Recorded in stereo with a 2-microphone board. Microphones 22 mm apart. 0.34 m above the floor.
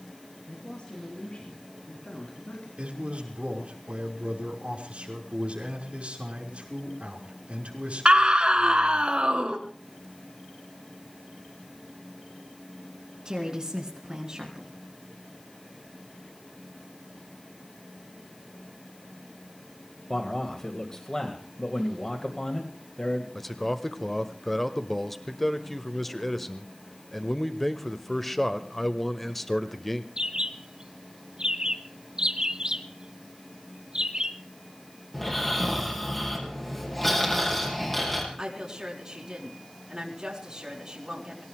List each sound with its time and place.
0.5 s a man speaking: 65° left (ahead or behind), 3 m; by 2.7 s 75° left (ahead or behind), 4.5 m
2.8 s a man speaking: 75° right (ahead or behind), 5.5 m
8.1 s a scream: 60° right (ahead or behind), 3 m
13.2 s a woman speaking: 35° right (ahead or behind), 3.5 m
20.1 s a man speaking: 25° left (ahead or behind), 2.0 m
23.4 s a man speaking: 10° left (ahead or behind), 1.1 m
30.2 s a bird: 45° right (ahead or behind), 1.3 m
35.1 s snoring: 10° left (ahead or behind), 6 m
38.4 s a woman speaking: 35° right (ahead or behind), 4.5 m